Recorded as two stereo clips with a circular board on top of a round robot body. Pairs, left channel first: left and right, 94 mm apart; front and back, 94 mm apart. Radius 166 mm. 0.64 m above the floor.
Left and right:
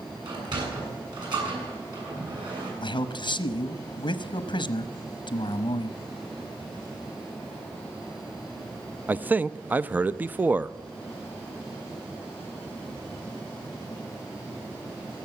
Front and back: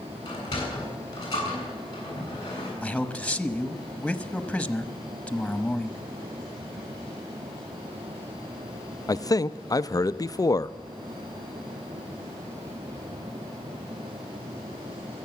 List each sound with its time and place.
0.2 s a sliding door: 50° right, 8 m
2.8 s a man speaking: 75° left, 1.0 m
9.1 s a man speaking: 25° right, 0.6 m